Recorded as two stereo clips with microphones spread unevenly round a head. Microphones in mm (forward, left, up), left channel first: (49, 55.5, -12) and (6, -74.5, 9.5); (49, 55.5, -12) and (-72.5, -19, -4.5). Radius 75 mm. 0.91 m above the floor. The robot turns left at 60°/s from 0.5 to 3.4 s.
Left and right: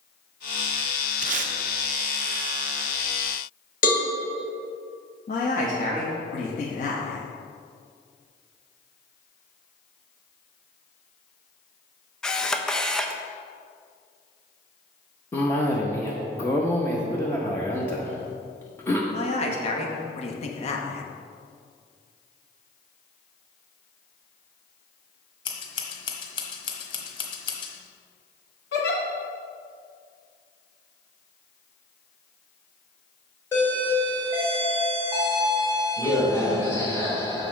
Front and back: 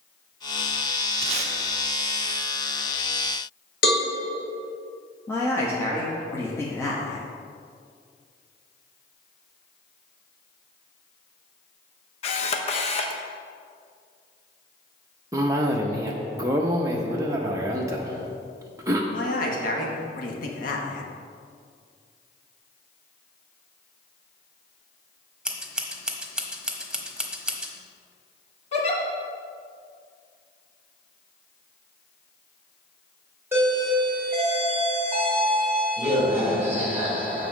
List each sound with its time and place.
1.2 s tape being pulled: 100° right, 0.7 m; by 1.5 s 120° right, 0.7 m
3.8 s a cowbell: 40° left, 1.1 m
5.3 s a man speaking: 100° left, 0.9 m
12.2 s a camera shutter: 5° right, 0.5 m
15.3 s a cough: 140° left, 0.6 m
19.1 s a man speaking: 45° left, 1.2 m
25.4 s scissors: 130° left, 1.0 m
28.7 s a giggle: 75° left, 2.0 m
33.5 s a doorbell: 140° left, 2 m